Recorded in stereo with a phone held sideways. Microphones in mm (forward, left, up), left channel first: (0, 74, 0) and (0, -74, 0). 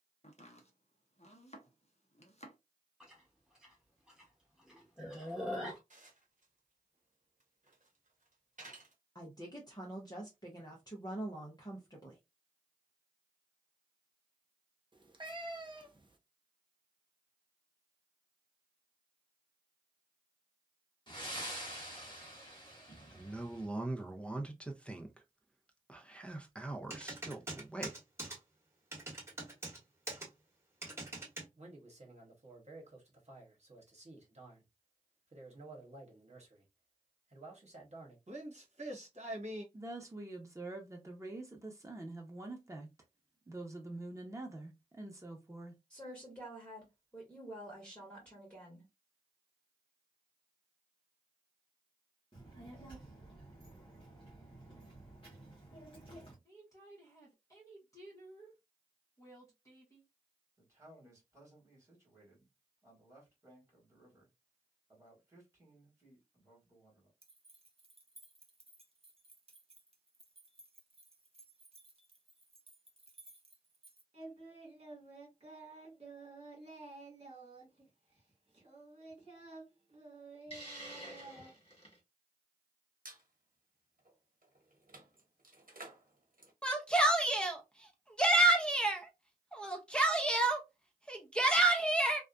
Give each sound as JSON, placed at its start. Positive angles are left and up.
{"t": 0.2, "sound": "chopping", "side_deg": 45, "distance_m": 0.6}
{"t": 3.0, "sound": "chewing", "side_deg": -5, "distance_m": 1.0}
{"t": 5.9, "sound": "dishes clattering", "side_deg": -55, "distance_m": 0.9}
{"t": 9.2, "sound": "a woman speaking", "side_deg": 30, "distance_m": 0.6}
{"t": 14.9, "sound": "a cat meowing", "side_deg": -30, "distance_m": 0.5}
{"t": 21.1, "sound": "breathing", "side_deg": 35, "distance_m": 0.9}
{"t": 23.1, "sound": "a man speaking", "side_deg": 10, "distance_m": 0.5}
{"t": 26.9, "sound": "typing on a keyboard", "side_deg": -15, "distance_m": 1.3}
{"t": 31.6, "sound": "a man speaking", "side_deg": -50, "distance_m": 1.1}
{"t": 38.3, "sound": "a man speaking", "side_deg": -50, "distance_m": 1.1}
{"t": 39.7, "sound": "a woman speaking", "side_deg": -20, "distance_m": 0.6}
{"t": 45.9, "sound": "a woman speaking", "side_deg": 10, "distance_m": 1.5}
{"t": 52.3, "sound": "a child speaking", "side_deg": 35, "distance_m": 0.7}
{"t": 56.5, "sound": "a woman speaking", "side_deg": 20, "distance_m": 1.0}
{"t": 60.6, "sound": "a man speaking", "side_deg": -20, "distance_m": 1.5}
{"t": 67.2, "sound": "keys jangling", "side_deg": -40, "distance_m": 0.6}
{"t": 74.1, "sound": "singing", "side_deg": -40, "distance_m": 1.5}
{"t": 80.5, "sound": "a hiss", "side_deg": 40, "distance_m": 1.3}
{"t": 83.0, "sound": "a squeak", "side_deg": -70, "distance_m": 0.8}
{"t": 86.6, "sound": "a shout", "side_deg": 5, "distance_m": 0.6}